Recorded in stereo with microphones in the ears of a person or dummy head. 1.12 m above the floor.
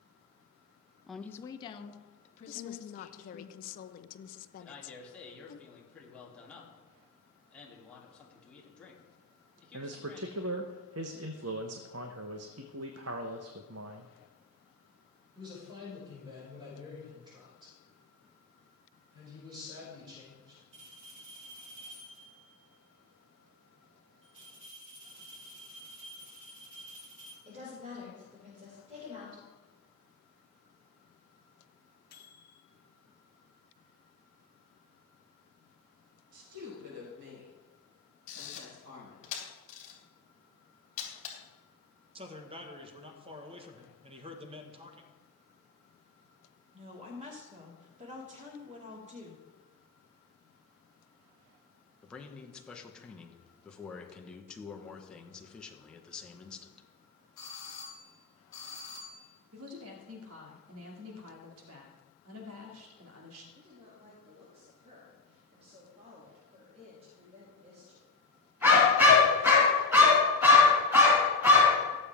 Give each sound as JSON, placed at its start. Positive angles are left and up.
{"t": 1.1, "sound": "a woman speaking", "side_deg": -5, "distance_m": 0.7}
{"t": 2.5, "sound": "a woman speaking", "side_deg": 45, "distance_m": 0.9}
{"t": 4.6, "sound": "a man speaking", "side_deg": 10, "distance_m": 3.0}
{"t": 9.7, "sound": "a man speaking", "side_deg": -75, "distance_m": 0.8}
{"t": 15.3, "sound": "a man speaking", "side_deg": -25, "distance_m": 5.0}
{"t": 20.7, "sound": "a bell", "side_deg": -70, "distance_m": 5.5}
{"t": 27.4, "sound": "a woman speaking", "side_deg": -35, "distance_m": 4.5}
{"t": 32.1, "sound": "a microwave", "side_deg": 50, "distance_m": 1.0}
{"t": 36.3, "sound": "a woman speaking", "side_deg": -65, "distance_m": 5.0}
{"t": 38.3, "sound": "a camera shutter", "side_deg": 40, "distance_m": 3.5}
{"t": 42.1, "sound": "a man speaking", "side_deg": -30, "distance_m": 1.3}
{"t": 46.7, "sound": "a woman speaking", "side_deg": -35, "distance_m": 2.0}
{"t": 52.0, "sound": "a man speaking", "side_deg": 5, "distance_m": 1.1}
{"t": 57.4, "sound": "a doorbell", "side_deg": 20, "distance_m": 4.0}
{"t": 59.5, "sound": "a woman speaking", "side_deg": -80, "distance_m": 2.5}
{"t": 63.5, "sound": "a woman speaking", "side_deg": -35, "distance_m": 2.5}
{"t": 68.6, "sound": "a dog barking", "side_deg": -10, "distance_m": 3.0}